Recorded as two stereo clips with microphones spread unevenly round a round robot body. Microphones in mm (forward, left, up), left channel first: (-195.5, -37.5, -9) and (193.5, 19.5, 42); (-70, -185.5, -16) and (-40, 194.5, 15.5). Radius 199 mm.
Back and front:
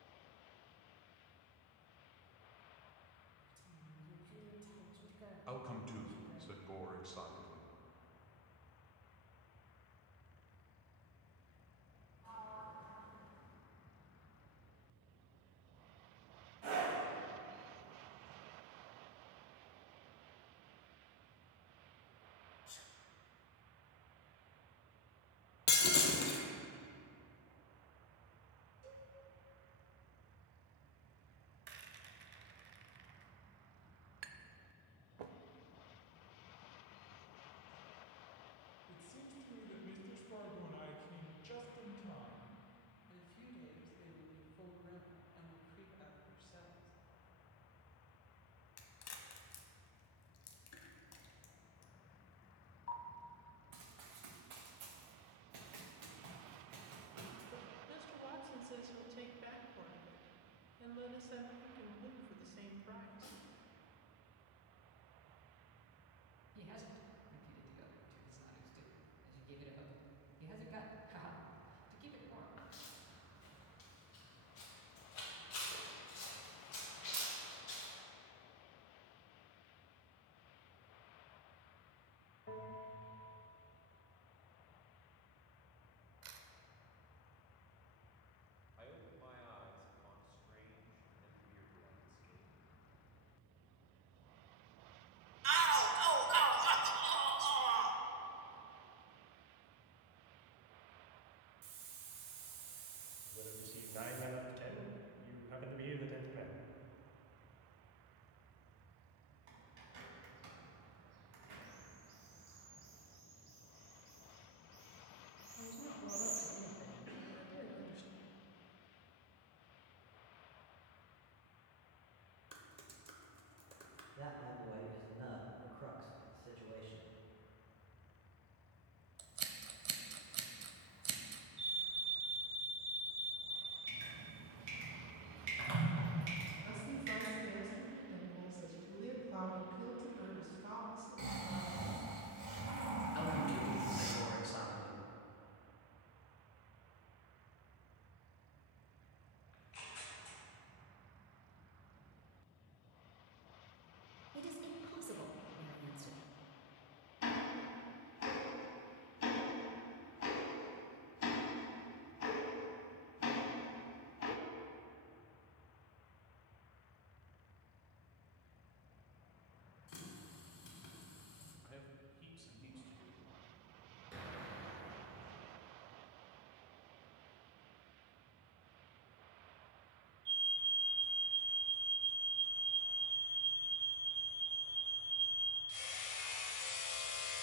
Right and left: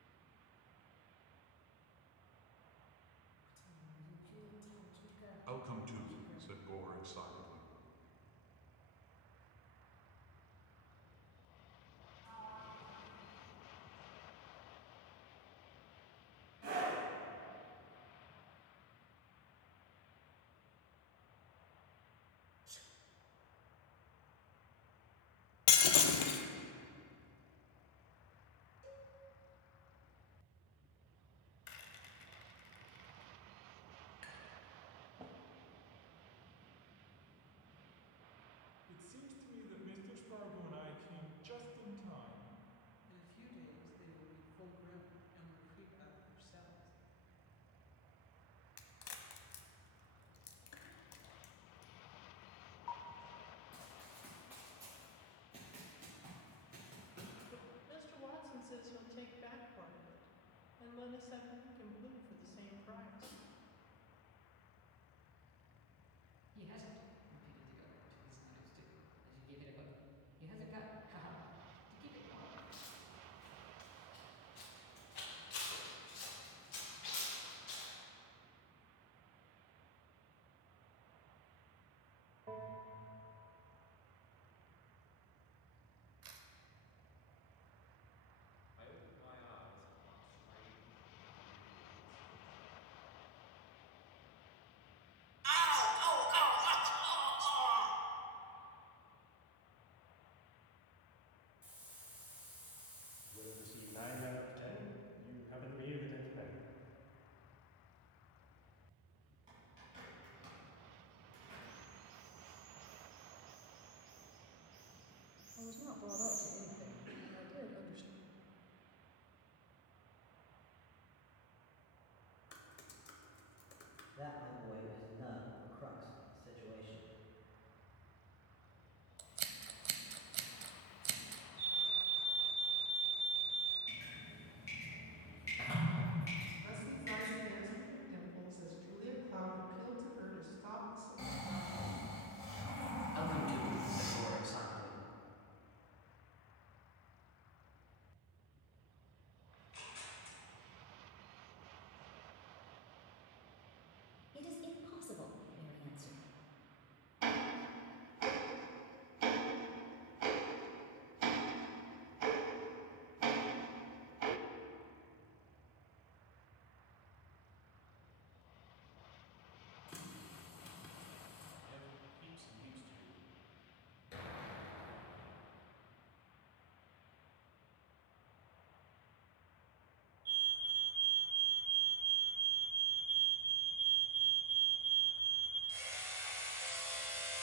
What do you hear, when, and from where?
3.4 s a woman speaking: 75° right, 1.5 m
5.5 s a man speaking: 105° left, 1.0 m
12.2 s a sliding door: 105° left, 2 m
16.6 s a scream: 35° left, 1.9 m
22.7 s a sneeze: 165° left, 1.0 m
25.7 s breaking glass: 105° right, 1.0 m
28.8 s a cowbell: 60° left, 2.5 m
31.7 s a rattle: 60° right, 0.6 m
34.2 s tapping: 10° left, 0.6 m
38.9 s a man speaking: 130° left, 1.4 m
43.1 s a woman speaking: 110° right, 1.5 m
48.8 s a crack: 125° right, 1.0 m
53.7 s running footsteps: 10° right, 1.9 m; by 57.4 s 20° left, 4 m
57.5 s a woman speaking: 35° right, 0.9 m
63.2 s a snare drum: 160° right, 2.0 m
66.5 s a man speaking: 40° left, 2 m
72.6 s footsteps: 145° right, 2 m; by 77.9 s 110° right, 6 m
77.1 s a camera shutter: 25° right, 2.5 m
82.5 s a bell: 150° left, 1.5 m
86.2 s a camera shutter: 50° left, 0.7 m
88.8 s a man speaking: 90° right, 1.4 m
95.4 s a shout: 55° left, 1.0 m
101.6 s a hiss: 5° right, 1.1 m
103.2 s a man speaking: 20° right, 1.4 m
109.5 s a bird: 10° left, 2.5 m
115.6 s a woman speaking: 165° left, 1.0 m
117.0 s a cough: 95° left, 1.6 m
122.5 s typing on a keyboard: 70° right, 1.0 m
124.2 s a man speaking: 5° left, 1.3 m
129.2 s scissors: 65° left, 0.7 m
131.6 s a fire alarm: 5° left, 1.8 m
133.9 s dripping: 10° right, 3 m
136.6 s a woman speaking: 80° left, 2 m
141.2 s snoring: 45° right, 1.5 m
143.1 s a man speaking: 125° right, 2 m
149.5 s tearing paper: 145° right, 3.5 m
154.3 s a woman speaking: 40° right, 0.9 m
157.2 s ticking: 130° left, 0.5 m
169.9 s a running tap: straight behind, 2 m
171.6 s a man speaking: 105° left, 1.7 m
174.1 s an explosion: 75° right, 1.7 m
180.2 s a fire alarm: 45° left, 3 m
185.7 s hammering: 170° left, 0.8 m